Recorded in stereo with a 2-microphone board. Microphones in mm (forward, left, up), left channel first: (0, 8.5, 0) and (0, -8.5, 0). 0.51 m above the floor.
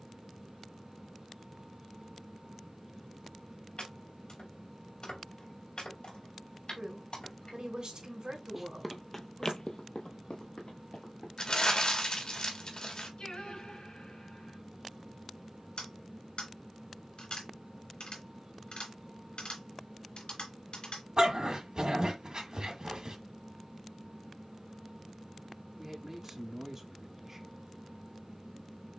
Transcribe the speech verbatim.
True, but he wished to convert the world. We had made some noise with it.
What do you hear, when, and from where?
3.8 s chopping: 65° left (ahead or behind), 3.5 m
6.8 s a woman speaking: 60° right (ahead or behind), 2.5 m
8.5 s running footsteps: 20° right (ahead or behind), 0.9 m; by 11.3 s 80° left, 2 m
11.4 s crumpling: 60° left (ahead or behind), 1.4 m
13.2 s singing: 75° left (ahead or behind), 2.5 m
15.8 s cutlery clinking: 80° left, 3 m
21.2 s a dog barking: 55° right (ahead or behind), 1.4 m
25.8 s a man speaking: 20° right (ahead or behind), 0.8 m